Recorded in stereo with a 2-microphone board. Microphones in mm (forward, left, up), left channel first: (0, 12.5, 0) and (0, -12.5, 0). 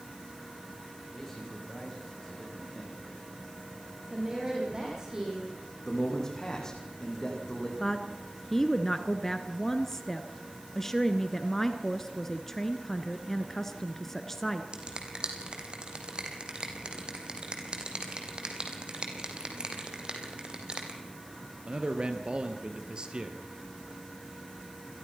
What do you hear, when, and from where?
1.1 s a man speaking: 10° left (ahead or behind), 9 m
4.1 s a woman speaking: 30° right (ahead or behind), 6 m
5.8 s a man speaking: 25° left (ahead or behind), 6 m
7.8 s a woman speaking: 15° left (ahead or behind), 1.4 m
14.7 s a finger snap: 45° right (ahead or behind), 3.5 m
21.7 s a man speaking: 45° right (ahead or behind), 2.5 m